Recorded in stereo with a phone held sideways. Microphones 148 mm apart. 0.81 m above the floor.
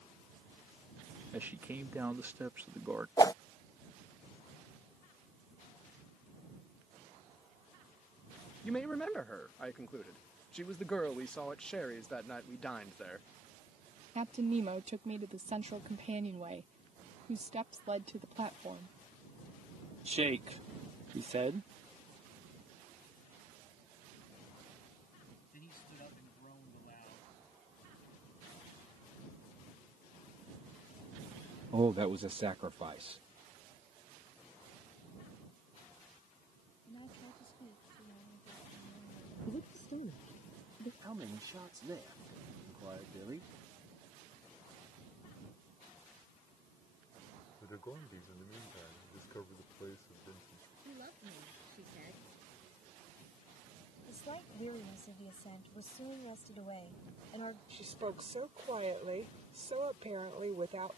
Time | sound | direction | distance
1.3 | a man speaking | 15° right (ahead or behind) | ?
3.2 | a whoosh | 25° left (ahead or behind) | ?
8.6 | a man speaking | 5° left (ahead or behind) | ?
14.2 | a woman speaking | 45° right (ahead or behind) | ?
20.1 | a woman speaking | 45° right (ahead or behind) | ?
25.5 | a man speaking | 75° left (ahead or behind) | ?
31.7 | a man speaking | 40° right (ahead or behind) | ?
36.9 | a woman speaking | 35° left (ahead or behind) | ?
39.5 | a woman speaking | 55° left (ahead or behind) | ?
41.0 | a man speaking | 25° right (ahead or behind) | ?
47.6 | a man speaking | 20° left (ahead or behind) | ?
50.9 | a woman speaking | 80° right | ?
54.1 | a woman speaking | 45° left (ahead or behind) | ?
57.7 | a woman speaking | 45° right (ahead or behind) | ?